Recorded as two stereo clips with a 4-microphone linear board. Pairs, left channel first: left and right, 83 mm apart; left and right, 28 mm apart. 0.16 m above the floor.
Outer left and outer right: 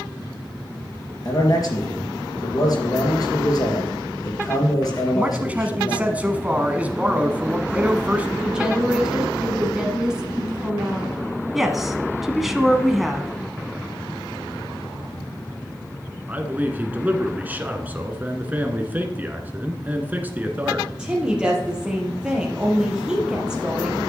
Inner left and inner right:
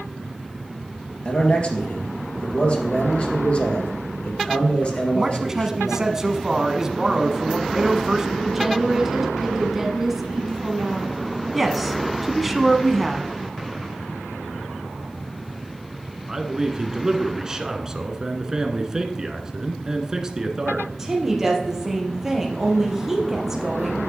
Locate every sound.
1.2 s a man speaking: 45° left (ahead or behind), 3 m
5.2 s a man speaking: 15° right (ahead or behind), 1.1 m
8.4 s a woman speaking: 10° right (ahead or behind), 1.9 m
11.5 s a woman speaking: 5° right (ahead or behind), 1.1 m
16.3 s a man speaking: 20° right (ahead or behind), 1.5 m
21.0 s a woman speaking: 10° right (ahead or behind), 3.5 m